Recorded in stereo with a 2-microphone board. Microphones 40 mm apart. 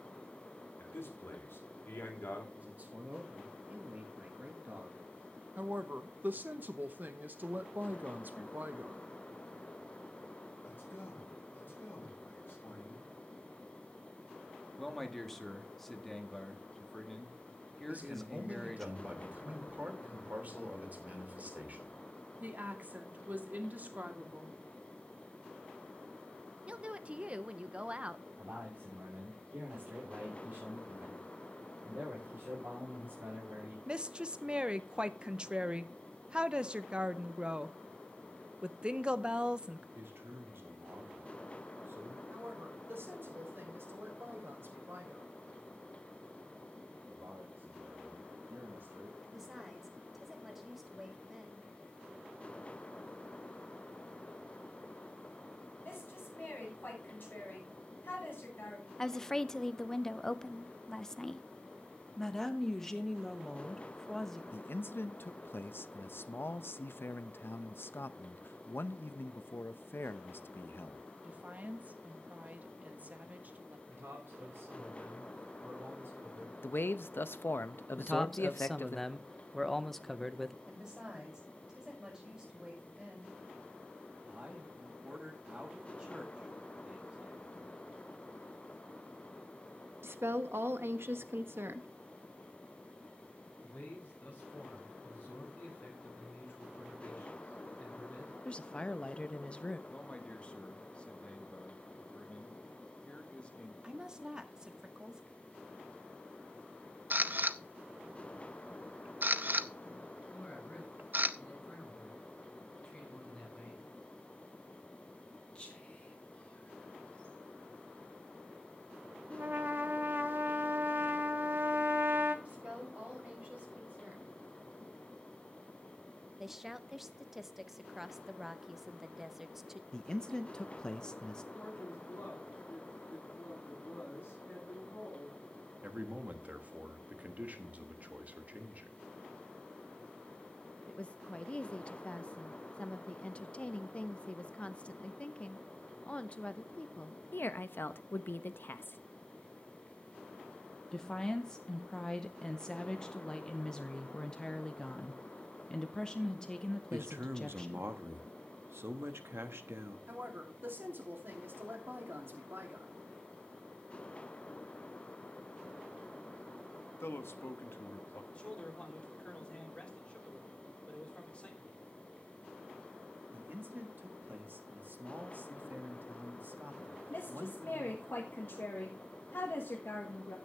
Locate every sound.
0.8 s a man speaking: 70° left (ahead or behind), 3 m
2.5 s a man speaking: 40° right (ahead or behind), 1.6 m
5.6 s a woman speaking: 50° right (ahead or behind), 0.9 m
10.6 s a man speaking: 50° left (ahead or behind), 7.5 m
14.8 s a man speaking: 10° left (ahead or behind), 1.5 m
17.9 s a man speaking: 40° right (ahead or behind), 3 m
22.4 s a woman speaking: 45° right (ahead or behind), 1.9 m
26.7 s a woman speaking: 30° right (ahead or behind), 0.7 m
28.4 s a man speaking: 55° right (ahead or behind), 3.5 m
33.9 s a woman speaking: 25° right (ahead or behind), 0.6 m
40.0 s a man speaking: 80° right, 2.5 m
42.3 s a woman speaking: 65° right (ahead or behind), 4 m
47.1 s a man speaking: 60° right (ahead or behind), 1.4 m
49.2 s a woman speaking: 5° right (ahead or behind), 4 m
55.8 s a woman speaking: 55° left (ahead or behind), 8.5 m
59.0 s a woman speaking: 10° left (ahead or behind), 0.5 m
62.2 s a woman speaking: 10° left (ahead or behind), 1.3 m
64.5 s a man speaking: 65° left (ahead or behind), 0.6 m
71.2 s a woman speaking: 40° right (ahead or behind), 1.2 m
73.9 s a man speaking: 75° right (ahead or behind), 4.5 m
76.6 s a man speaking: 65° left (ahead or behind), 0.6 m
78.0 s a man speaking: 5° left (ahead or behind), 0.7 m
80.7 s a woman speaking: 15° right (ahead or behind), 5.5 m
84.2 s a man speaking: 30° right (ahead or behind), 5.5 m
90.0 s a woman speaking: 75° right (ahead or behind), 0.9 m
93.6 s a man speaking: 35° left (ahead or behind), 7 m
98.5 s a woman speaking: 30° left (ahead or behind), 0.6 m
99.9 s a man speaking: 30° left (ahead or behind), 1.2 m
103.8 s a woman speaking: 20° right (ahead or behind), 1.4 m
107.1 s a camera shutter: 50° right (ahead or behind), 0.5 m
110.3 s a man speaking: 20° left (ahead or behind), 9 m
115.5 s whispering: 25° left (ahead or behind), 1.3 m
119.3 s a trumpet: 55° right (ahead or behind), 1.0 m
122.5 s a woman speaking: 35° right (ahead or behind), 4.5 m
126.4 s a woman speaking: 10° right (ahead or behind), 0.8 m
129.9 s a man speaking: 20° left (ahead or behind), 0.6 m
131.5 s a woman speaking: 50° left (ahead or behind), 7.5 m
135.8 s a man speaking: 40° right (ahead or behind), 1.4 m
140.9 s a woman speaking: 30° left (ahead or behind), 0.7 m
147.3 s a woman speaking: 60° left (ahead or behind), 0.7 m
150.9 s a woman speaking: 15° left (ahead or behind), 0.8 m
156.9 s a man speaking: 85° right, 1.1 m
160.1 s a woman speaking: 60° right (ahead or behind), 2.5 m
167.0 s a man speaking: 75° left (ahead or behind), 1.1 m
168.3 s a man speaking: 30° left (ahead or behind), 2.5 m
173.3 s a man speaking: 55° right (ahead or behind), 1.4 m
177.1 s a woman speaking: 60° left (ahead or behind), 1.5 m